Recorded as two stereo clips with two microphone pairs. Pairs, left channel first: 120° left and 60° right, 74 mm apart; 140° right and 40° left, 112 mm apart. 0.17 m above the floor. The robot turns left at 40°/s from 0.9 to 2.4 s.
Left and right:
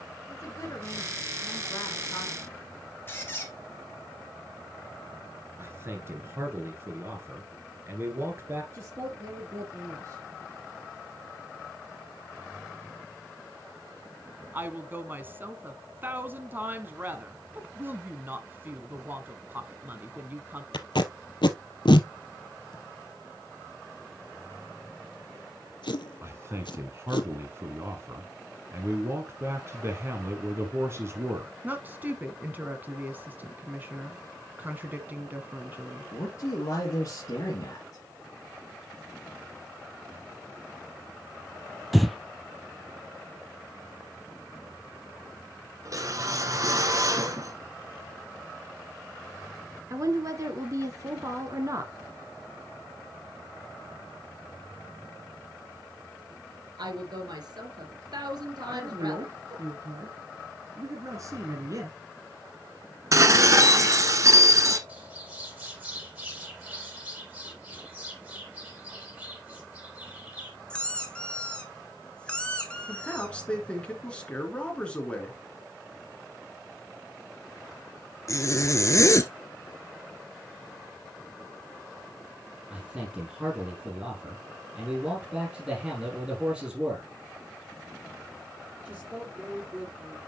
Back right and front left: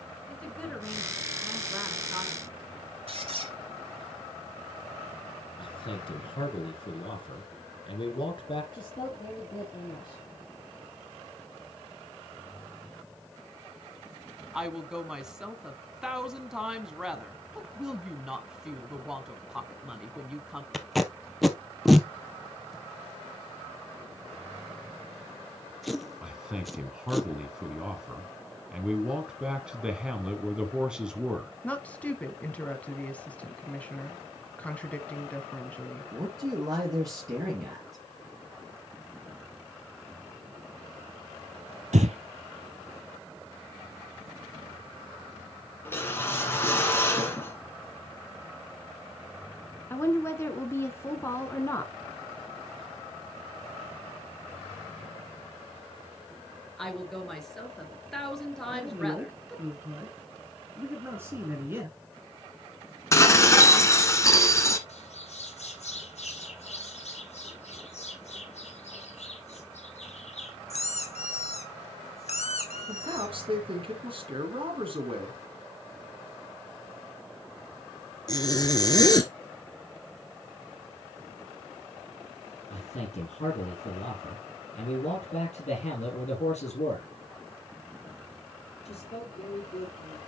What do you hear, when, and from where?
0.3 s a woman speaking: 140° left, 2.5 m; by 2.6 s 80° left, 2.5 m
3.1 s a squeak: 65° left, 2 m
5.6 s a man speaking: 110° right, 2.0 m
8.7 s a woman speaking: 100° right, 2.5 m
14.5 s a woman speaking: 40° right, 1.1 m
20.7 s tape being pulled: 130° left, 0.8 m
26.2 s a man speaking: 40° right, 1.2 m
31.6 s a woman speaking: 80° right, 1.4 m
36.1 s a man speaking: 85° left, 2.5 m
41.9 s breathing: 35° left, 0.7 m
45.9 s a whoosh: 75° right, 1.7 m
49.9 s a woman speaking: 80° right, 1.5 m
56.8 s a woman speaking: 55° right, 2.5 m
58.7 s a man speaking: 30° right, 1.6 m
63.1 s dishes clattering: 85° right, 1.2 m
64.9 s a bird: 125° right, 4.5 m
70.7 s a squeak: 165° right, 1.1 m
72.9 s a man speaking: 50° left, 2.5 m
78.3 s a zipper: 165° left, 0.8 m
82.7 s a man speaking: 135° right, 4 m
88.8 s a woman speaking: 125° right, 3.5 m